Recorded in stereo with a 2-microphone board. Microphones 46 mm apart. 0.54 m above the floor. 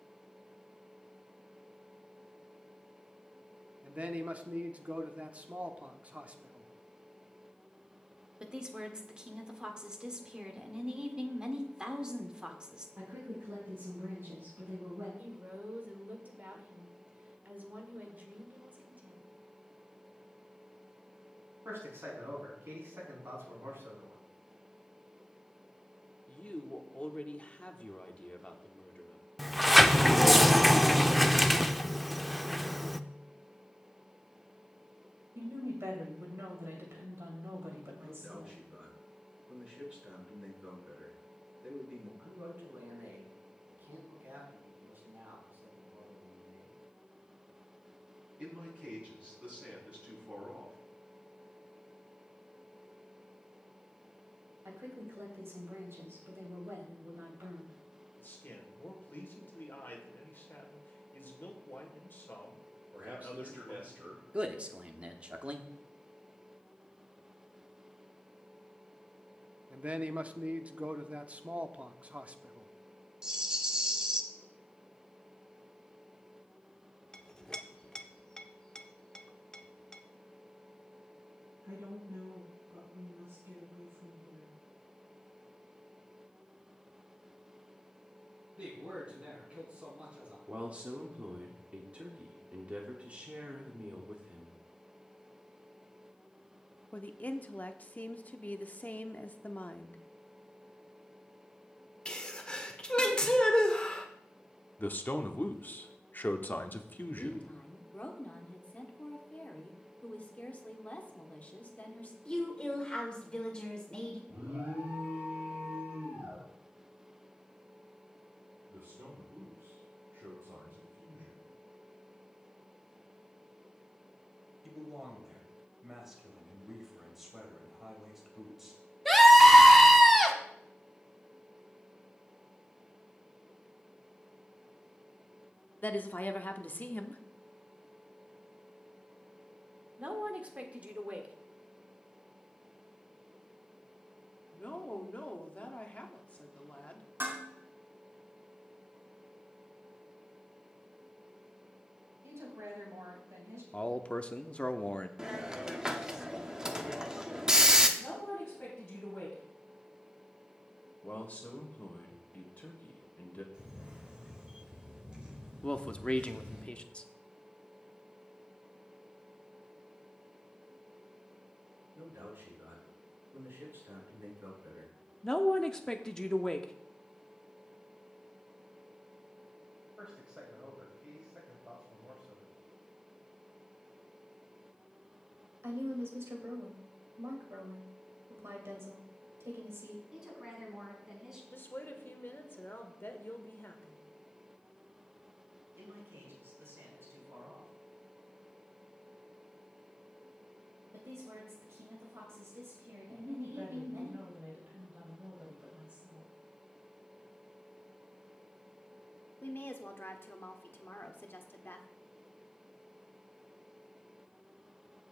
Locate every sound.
3.8 s a man speaking: 30° right (ahead or behind), 0.9 m
8.4 s a woman speaking: 20° right (ahead or behind), 1.5 m
13.0 s a woman speaking: 55° right (ahead or behind), 4.5 m
15.2 s a woman speaking: 40° right (ahead or behind), 2 m
21.6 s a man speaking: 60° right (ahead or behind), 4.5 m
26.3 s a woman speaking: 25° left (ahead or behind), 1.0 m
29.4 s a sliding door: centre (ahead or behind), 0.5 m
35.4 s a woman speaking: 70° right (ahead or behind), 3 m
38.0 s a man speaking: 25° right (ahead or behind), 6 m
42.2 s a man speaking: 45° right (ahead or behind), 4 m
48.4 s a man speaking: 25° right (ahead or behind), 5 m
54.6 s a woman speaking: 65° right (ahead or behind), 3.5 m
58.2 s a man speaking: 45° left (ahead or behind), 2 m
62.9 s a man speaking: 35° right (ahead or behind), 6.5 m
64.3 s a man speaking: 25° right (ahead or behind), 1.0 m
69.7 s a man speaking: 30° right (ahead or behind), 0.6 m
73.2 s a rattle: 15° right (ahead or behind), 1.2 m
77.1 s a clink: 15° left (ahead or behind), 0.7 m
81.6 s a woman speaking: 55° right (ahead or behind), 4 m
88.6 s a man speaking: 25° right (ahead or behind), 4.5 m
90.5 s a man speaking: 30° right (ahead or behind), 1.3 m
96.9 s a woman speaking: 35° left (ahead or behind), 0.7 m
102.0 s a sneeze: 20° left (ahead or behind), 1.6 m
104.8 s a man speaking: 40° left (ahead or behind), 0.9 m
107.1 s a woman speaking: 30° left (ahead or behind), 1.5 m
112.2 s a woman speaking: 20° left (ahead or behind), 2 m
114.3 s an alarm: 40° right (ahead or behind), 5 m
118.7 s a man speaking: 55° right (ahead or behind), 4.5 m
124.6 s a man speaking: 5° right (ahead or behind), 2.5 m
129.1 s a scream: centre (ahead or behind), 1.3 m
135.8 s a woman speaking: 35° left (ahead or behind), 0.9 m
140.0 s a man speaking: 30° right (ahead or behind), 1.5 m
144.5 s a woman speaking: 30° left (ahead or behind), 1.3 m
147.2 s dishes clattering: 55° right (ahead or behind), 3.5 m
152.2 s a woman speaking: 75° right (ahead or behind), 3 m
153.7 s a man speaking: 25° left (ahead or behind), 0.7 m
155.2 s a hiss: 15° right (ahead or behind), 1.0 m
158.0 s a man speaking: 25° left (ahead or behind), 3 m
161.0 s a man speaking: 35° left (ahead or behind), 2 m
163.5 s a camera shutter: 20° right (ahead or behind), 1.9 m
165.6 s a man speaking: 25° left (ahead or behind), 0.7 m
171.9 s a man speaking: 55° right (ahead or behind), 4.5 m
175.2 s a man speaking: 15° left (ahead or behind), 0.6 m
180.0 s a man speaking: 20° right (ahead or behind), 2 m
185.6 s a woman speaking: 65° right (ahead or behind), 2.5 m
190.1 s a woman speaking: 15° right (ahead or behind), 4 m
191.5 s a woman speaking: 50° left (ahead or behind), 1.6 m
195.8 s a man speaking: 60° right (ahead or behind), 4.5 m
200.9 s a woman speaking: 75° right (ahead or behind), 2 m
203.1 s a woman speaking: 30° right (ahead or behind), 3.5 m
209.4 s a woman speaking: 50° left (ahead or behind), 1.2 m